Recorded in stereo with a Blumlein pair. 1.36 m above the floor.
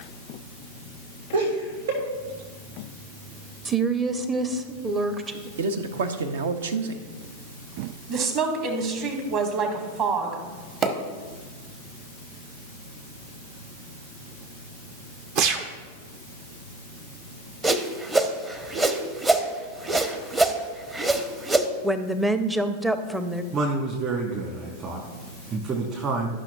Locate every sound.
1.3 s laughter: 65° right, 2 m
3.6 s a woman speaking: 20° right, 0.7 m
5.6 s a man speaking: 65° right, 0.7 m
8.1 s a woman speaking: 35° right, 1.6 m
10.8 s a pop: 30° right, 1.1 m
15.4 s a gunshot: 40° right, 0.7 m
17.6 s a whoosh: 15° right, 0.8 m
21.8 s a woman speaking: 5° right, 0.6 m
23.5 s a man speaking: 30° right, 1.4 m